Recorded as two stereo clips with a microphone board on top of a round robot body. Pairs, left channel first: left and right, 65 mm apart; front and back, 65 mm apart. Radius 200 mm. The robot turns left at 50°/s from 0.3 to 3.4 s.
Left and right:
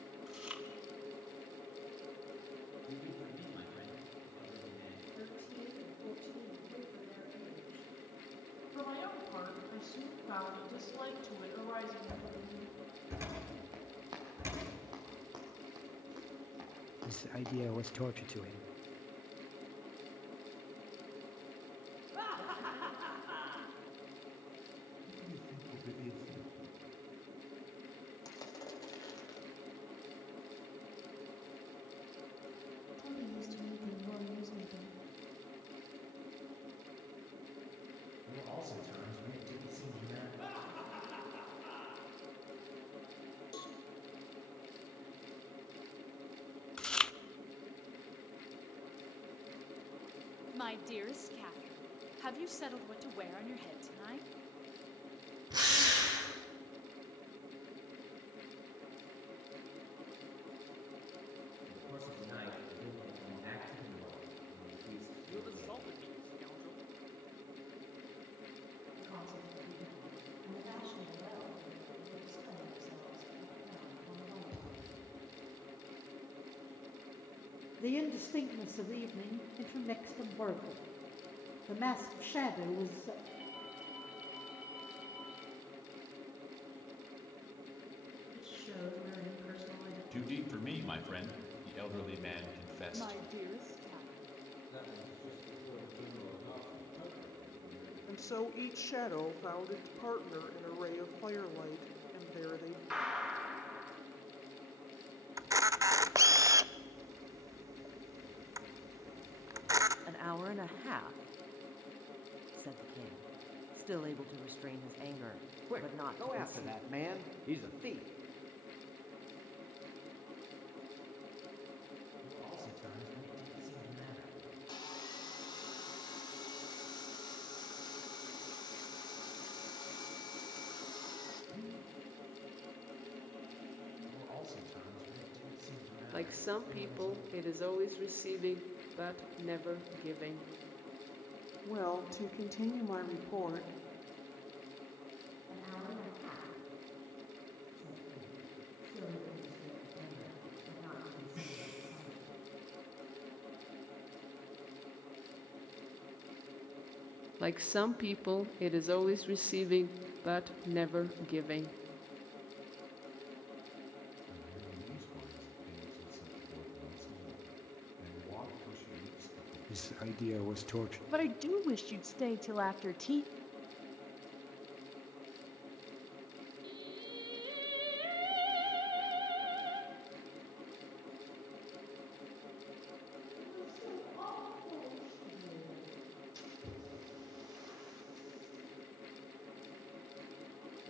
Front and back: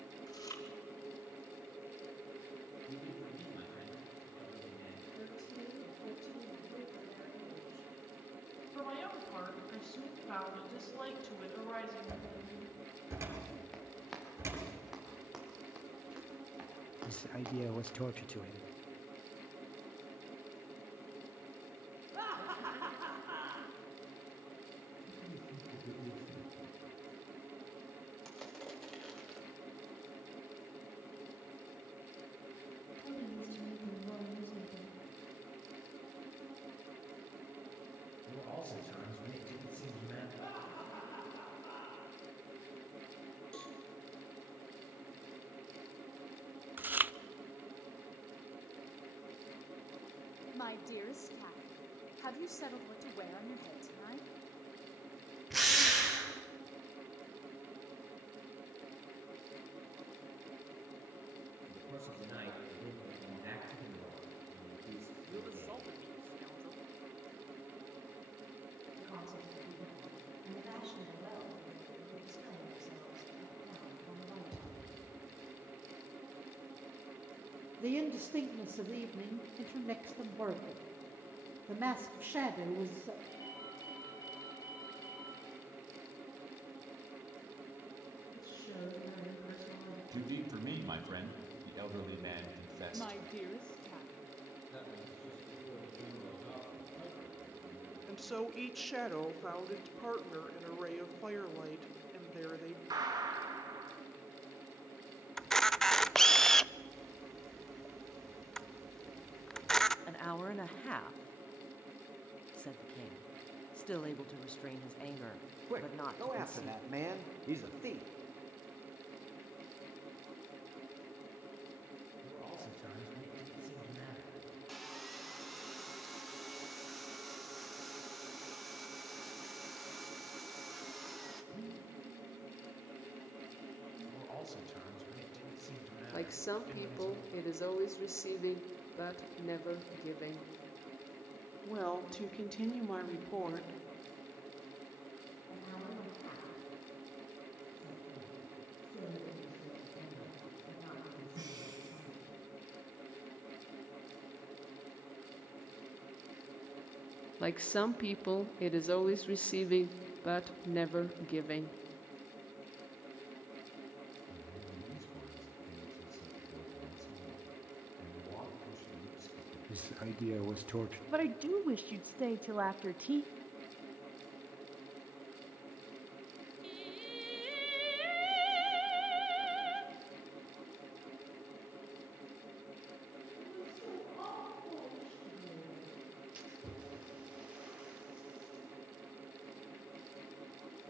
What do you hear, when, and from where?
0.3 s chewing: 5° right, 3.5 m; by 0.6 s 20° right, 3.5 m
2.9 s a man speaking: 65° left, 8.5 m; by 5.0 s 35° left, 8.5 m
5.2 s a woman speaking: 25° left, 5 m
8.8 s a woman speaking: 75° left, 5.5 m
12.1 s a cupboard door: 135° right, 9.5 m
13.7 s running footsteps: 80° right, 3.5 m; by 18.0 s 115° right, 6 m
17.1 s a man speaking: 45° left, 0.9 m
22.1 s laughter: 140° right, 2.5 m
25.1 s a man speaking: 5° left, 4.5 m
28.2 s crushing: 80° left, 3.5 m
33.0 s a woman speaking: 60° left, 4 m
38.3 s a man speaking: 65° right, 7 m
40.4 s laughter: straight ahead, 10 m
43.5 s a cowbell: 75° left, 1.0 m
46.8 s chewing: 155° left, 0.6 m
50.5 s a woman speaking: 5° right, 1.4 m
55.5 s a drill: 90° right, 5.5 m
61.7 s a man speaking: 140° right, 9 m
65.3 s a man speaking: 150° left, 1.6 m
69.0 s a woman speaking: 100° right, 8 m
74.5 s a thud: 100° right, 8 m
77.8 s a man speaking: 135° left, 1.7 m
83.3 s a ringtone: 20° right, 9 m
88.3 s a woman speaking: 10° right, 7.5 m
90.1 s a man speaking: straight behind, 3 m
92.9 s a woman speaking: 70° right, 1.5 m
94.7 s a man speaking: 60° left, 8.5 m
98.1 s a woman speaking: 90° left, 1.4 m
102.9 s a gunshot: 165° right, 3 m
105.4 s a camera shutter: 80° right, 0.7 m
110.1 s a woman speaking: 55° right, 1.1 m
115.7 s a man speaking: 150° right, 1.5 m
122.2 s a man speaking: 110° right, 7 m
124.7 s sawing: 90° left, 1.2 m
131.5 s a phone buzzing: 15° left, 7 m
134.1 s a man speaking: 90° right, 4 m
136.1 s a woman speaking: 35° right, 1.6 m
141.7 s a woman speaking: 75° left, 1.8 m
145.5 s a woman speaking: 5° right, 5 m
151.3 s breathing: 170° right, 3 m
157.4 s a woman speaking: 45° right, 1.1 m
164.3 s a man speaking: 35° left, 4.5 m
169.7 s a man speaking: 165° left, 1.1 m
171.1 s a woman speaking: 160° left, 0.9 m
176.6 s singing: 95° right, 1.1 m
183.4 s a woman speaking: 55° left, 8 m
186.3 s a splash: 110° right, 5 m